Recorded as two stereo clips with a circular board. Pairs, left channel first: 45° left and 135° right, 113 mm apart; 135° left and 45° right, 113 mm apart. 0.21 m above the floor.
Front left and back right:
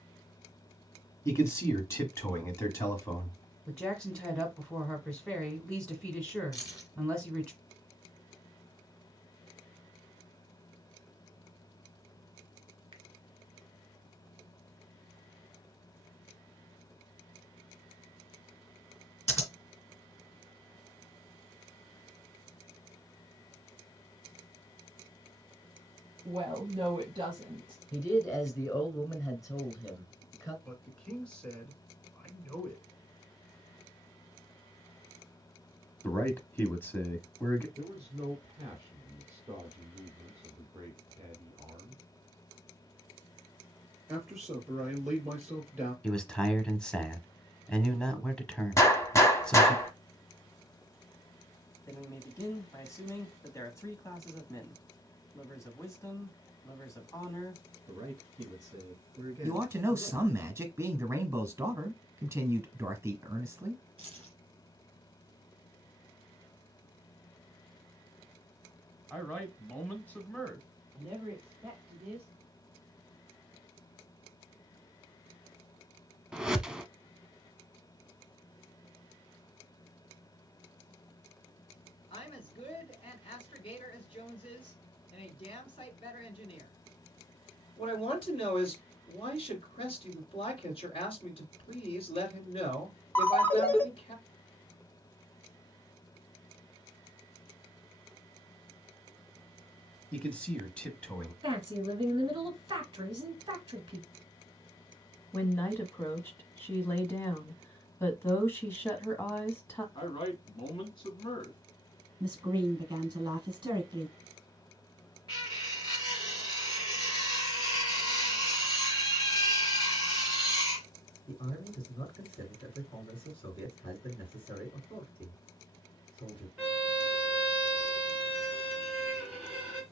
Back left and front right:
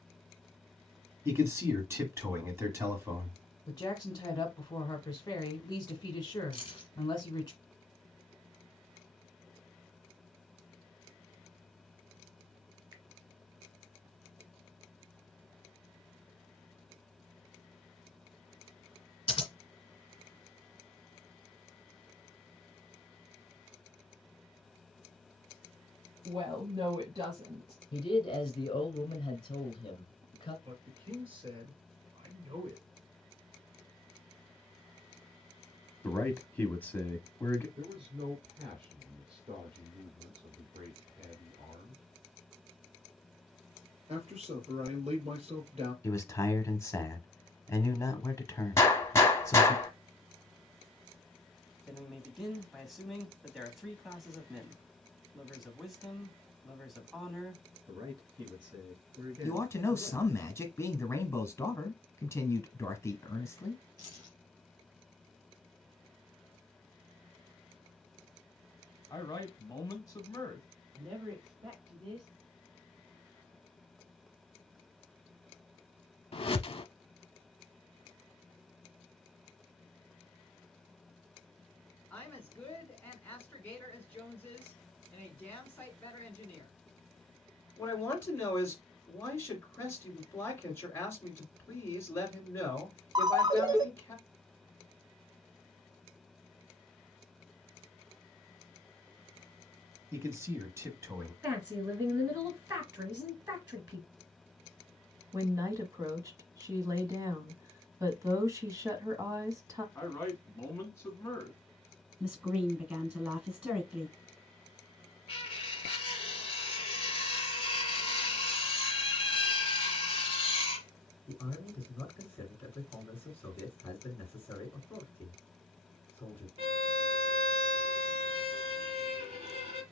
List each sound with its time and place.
1.2 s a man speaking: 5° left, 1.6 m
3.7 s a woman speaking: 120° left, 1.1 m
6.5 s keys jangling: 100° left, 2 m
12.9 s a finger snap: 95° right, 1.9 m
19.3 s scissors: 110° left, 2.5 m
26.2 s a woman speaking: 90° right, 4 m
27.9 s a man speaking: 100° left, 2.5 m
30.6 s a man speaking: 35° right, 1.9 m
36.0 s a man speaking: 85° left, 1.0 m
37.8 s a man speaking: 75° right, 2 m
44.1 s a man speaking: 65° right, 3.5 m
46.0 s a man speaking: 120° left, 1.1 m
48.8 s a gunshot: 90° left, 1.2 m
51.9 s a man speaking: 40° left, 1.5 m
57.9 s a man speaking: 85° right, 2.5 m
59.4 s a man speaking: straight behind, 1.1 m
64.0 s keys jangling: 95° right, 3 m
69.1 s a man speaking: 110° left, 1.7 m
71.0 s a woman speaking: 70° right, 2 m
76.3 s a whoosh: 140° left, 0.5 m
82.1 s a woman speaking: 60° left, 2.5 m
87.8 s a man speaking: 65° left, 2.5 m
93.2 s a ringtone: 20° right, 1.0 m
100.1 s a man speaking: 20° right, 1.0 m
101.4 s a woman speaking: 90° right, 2 m
105.3 s a woman speaking: 10° right, 1.3 m
110.0 s a man speaking: 75° left, 1.6 m
112.2 s a woman speaking: 110° right, 1.9 m
115.3 s cutlery clinking: 95° left, 2.0 m
121.3 s a man speaking: 65° left, 2.5 m
126.6 s a violin: 55° right, 2.5 m